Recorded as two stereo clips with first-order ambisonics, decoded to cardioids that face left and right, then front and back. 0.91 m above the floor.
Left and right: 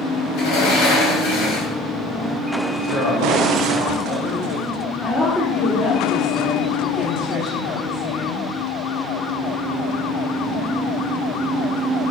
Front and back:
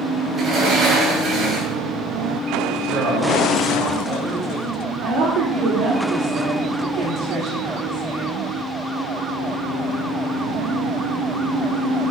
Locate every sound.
0.3 s a sliding door: 115° left, 4.5 m
2.7 s a man speaking: 110° left, 4.5 m
5.0 s a woman speaking: 170° left, 2.5 m